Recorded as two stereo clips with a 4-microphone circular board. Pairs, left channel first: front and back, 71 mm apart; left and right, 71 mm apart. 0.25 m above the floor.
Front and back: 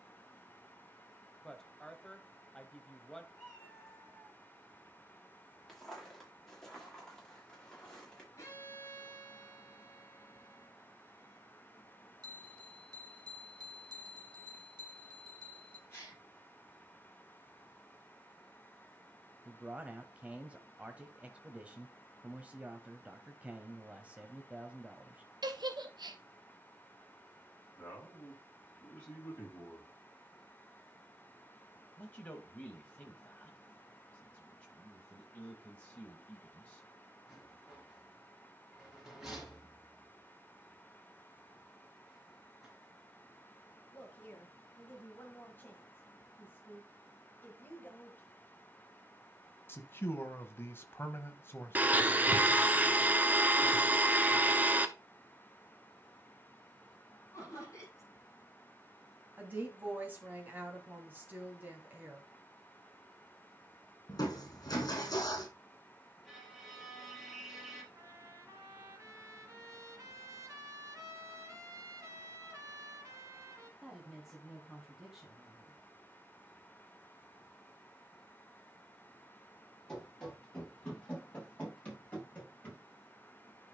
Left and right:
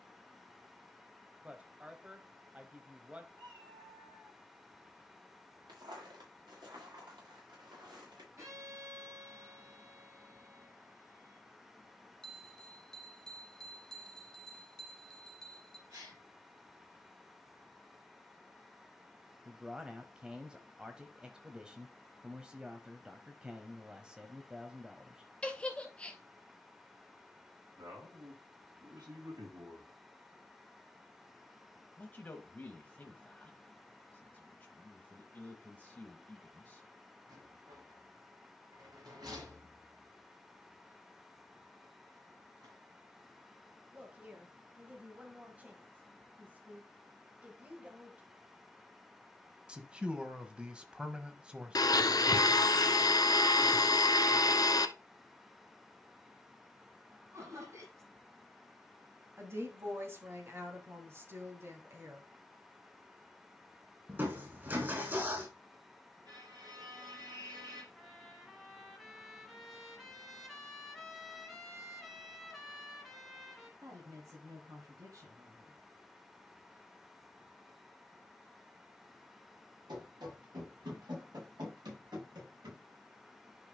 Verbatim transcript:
But, Arthur, I give you one... He brought out Kane's Arctic expedition, from which the author, Doctor Kane, will ask seventy thousand dollars. Now, what is he looking for? But you don't really think that, said Richmond with an ill-concealed eagerness. Look here, I'll give you one more chance, he squeaked. If you don't... secure of these permanent sources. A deep voice rang out upon the still, damp air. That admits of no contradiction, Henry.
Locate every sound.
1.4 s a woman speaking: 65° right, 0.9 m
3.4 s a cat meowing: 70° right, 6.5 m
5.7 s footsteps: 85° right, 5 m; by 8.3 s 75° right, 6.5 m
8.4 s a violin: 45° right, 2.5 m
12.2 s a bell: 170° left, 1.2 m
15.9 s a gasp: 60° right, 6.5 m
19.4 s a man speaking: 150° right, 1.0 m
25.4 s a giggle: 165° left, 1.0 m
27.8 s a man speaking: 65° right, 8 m
32.0 s a man speaking: 50° left, 1.3 m
37.3 s a rattle: 95° right, 4 m
43.9 s a woman speaking: 40° right, 1.6 m
49.7 s a man speaking: 25° right, 1.3 m
51.8 s a blender: 115° left, 0.7 m
57.3 s laughter: 50° right, 7.5 m
59.4 s a woman speaking: 130° right, 2 m
64.1 s crushing: 30° right, 3 m
66.2 s a violin: 95° right, 3.5 m
67.9 s a trumpet: 175° left, 2 m
73.8 s a woman speaking: 95° right, 2.5 m
79.9 s running footsteps: 80° right, 6 m; by 82.8 s 65° right, 6.5 m